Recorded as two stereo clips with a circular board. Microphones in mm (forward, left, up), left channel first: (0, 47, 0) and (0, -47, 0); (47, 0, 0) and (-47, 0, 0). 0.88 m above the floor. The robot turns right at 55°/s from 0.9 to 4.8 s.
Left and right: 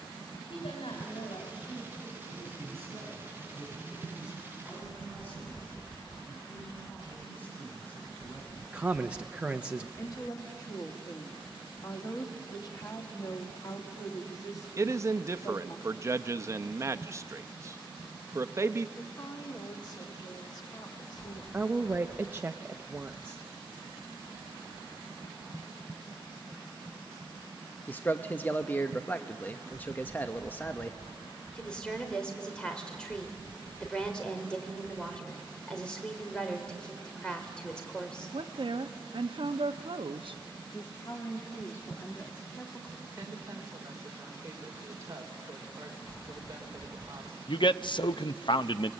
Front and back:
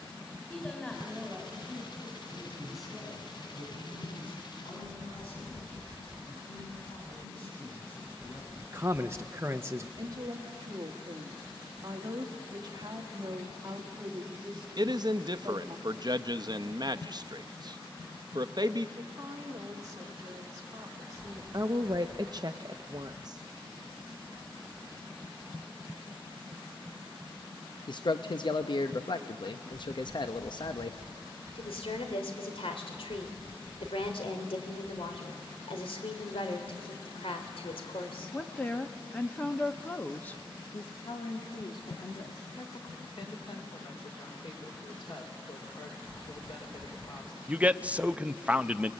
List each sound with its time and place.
0.4 s a woman speaking: 85° left, 3.5 m; by 2.1 s 150° left, 3.5 m
2.2 s a man speaking: 120° right, 8 m; by 8.5 s 20° left, 8 m
8.6 s a man speaking: 150° right, 0.7 m
10.0 s a woman speaking: 135° left, 2 m
14.8 s a man speaking: 145° right, 0.7 m
19.0 s a woman speaking: 130° left, 2.5 m
21.5 s a woman speaking: 155° right, 0.6 m
27.9 s a man speaking: 25° left, 0.8 m
31.6 s a woman speaking: 10° left, 3 m
38.3 s a woman speaking: 75° right, 0.9 m
40.7 s a woman speaking: 30° left, 1.7 m
43.0 s a woman speaking: 30° right, 4 m
47.5 s a man speaking: 105° left, 0.6 m